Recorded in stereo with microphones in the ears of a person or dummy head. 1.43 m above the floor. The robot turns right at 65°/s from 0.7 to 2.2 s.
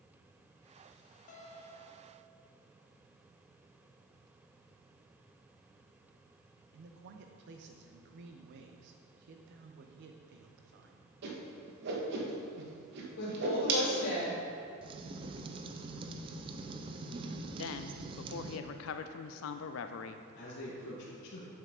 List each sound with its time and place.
1.3 s a piano: 130° left, 0.8 m; by 2.3 s 170° right, 0.8 m
6.7 s a man speaking: 60° right (ahead or behind), 0.8 m
11.2 s a whoosh: 60° right (ahead or behind), 1.5 m
13.2 s a woman speaking: 75° left (ahead or behind), 2.5 m
14.8 s a crack: 25° right (ahead or behind), 0.6 m
17.6 s a woman speaking: 75° left (ahead or behind), 0.5 m
20.4 s a man speaking: 65° left (ahead or behind), 1.4 m